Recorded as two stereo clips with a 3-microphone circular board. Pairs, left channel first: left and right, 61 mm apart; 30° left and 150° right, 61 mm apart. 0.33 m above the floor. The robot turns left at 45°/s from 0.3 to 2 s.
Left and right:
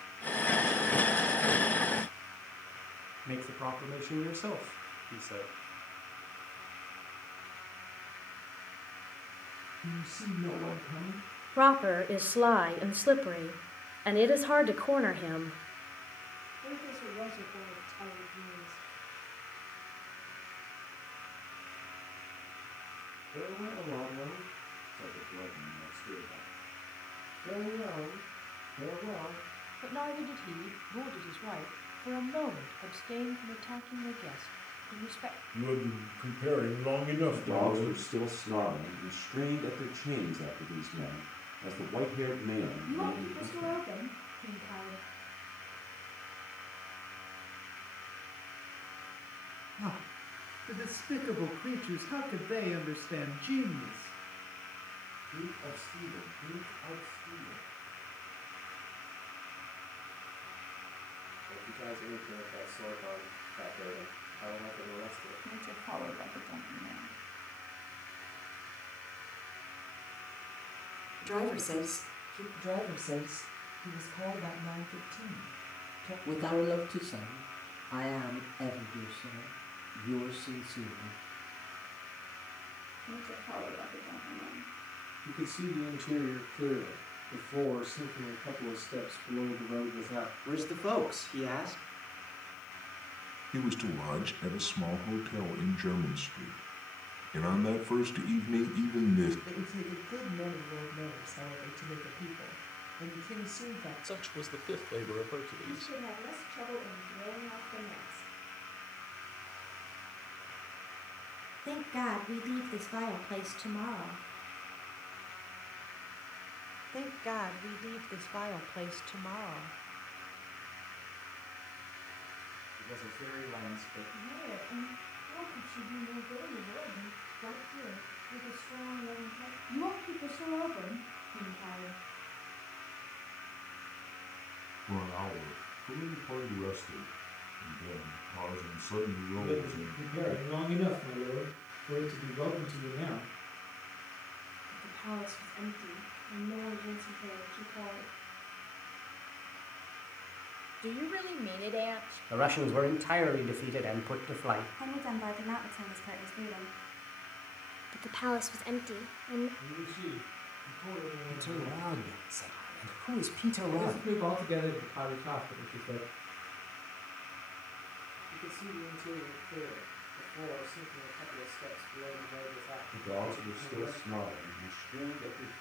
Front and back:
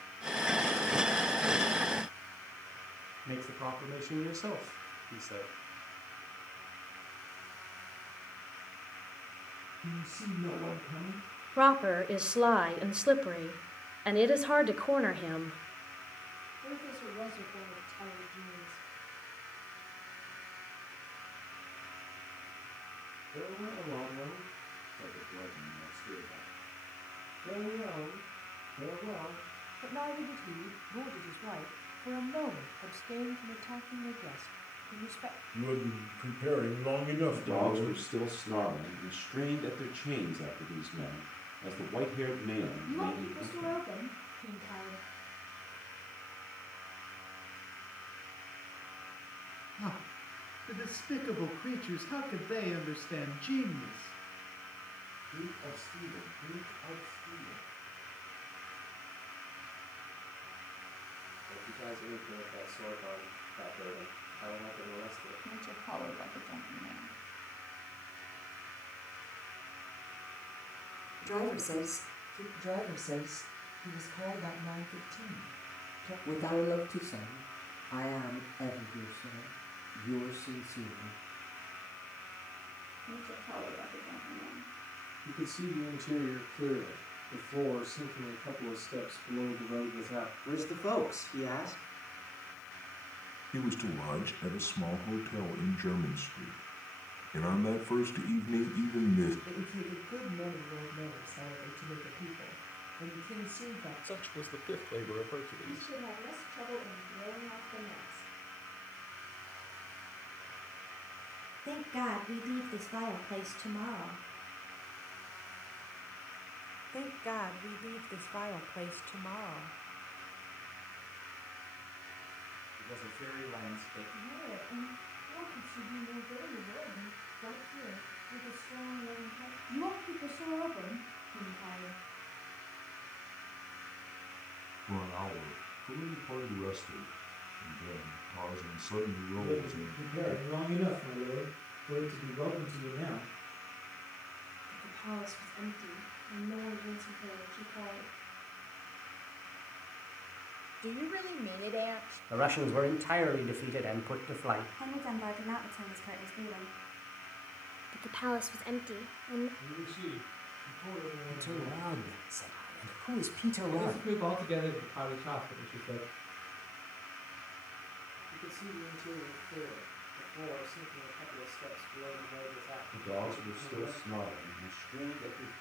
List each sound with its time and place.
3.2 s a man speaking: 140° right, 2.5 m
9.8 s a man speaking: 170° right, 3.5 m
11.6 s a woman speaking: 95° right, 1.0 m
16.6 s a woman speaking: 95° right, 6.5 m
23.3 s a man speaking: 145° right, 6.5 m
29.8 s a woman speaking: 165° right, 1.8 m
35.5 s a man speaking: 125° right, 2 m
37.3 s a man speaking: 90° right, 5.5 m
42.9 s a woman speaking: 55° right, 3.5 m
49.8 s a man speaking: 35° right, 3 m
55.3 s a man speaking: 145° right, 5.5 m
61.5 s a man speaking: 145° right, 8.5 m
65.5 s a woman speaking: 40° right, 2 m
71.2 s a woman speaking: straight ahead, 3.5 m
72.5 s a woman speaking: 160° right, 9 m
76.2 s a man speaking: straight ahead, 2.5 m
83.1 s a woman speaking: 175° right, 9.5 m
85.2 s a man speaking: 170° right, 9 m
90.5 s a man speaking: 5° right, 3.5 m
93.5 s a man speaking: 10° right, 2 m
99.5 s a woman speaking: 165° left, 1.9 m
104.0 s a man speaking: 20° left, 1.1 m
105.7 s a woman speaking: straight behind, 6.5 m
111.7 s a woman speaking: straight behind, 5 m
116.9 s a woman speaking: 30° left, 1.1 m
122.8 s a man speaking: 105° right, 4.5 m
124.1 s a woman speaking: 155° left, 9.5 m
129.7 s a woman speaking: 150° left, 3 m
134.9 s a man speaking: 135° left, 3 m
139.4 s a man speaking: 175° left, 3.5 m
144.7 s a woman speaking: 155° right, 4.5 m
150.8 s a woman speaking: 130° right, 1.2 m
152.3 s a man speaking: 125° right, 2.0 m
154.8 s a woman speaking: 125° right, 2.5 m
157.9 s a woman speaking: 155° right, 0.8 m
159.6 s a man speaking: 65° right, 3 m
161.3 s a man speaking: 125° right, 1.9 m
163.7 s a man speaking: 90° right, 3.5 m
168.3 s a man speaking: 140° right, 8 m
172.9 s a man speaking: 110° right, 6 m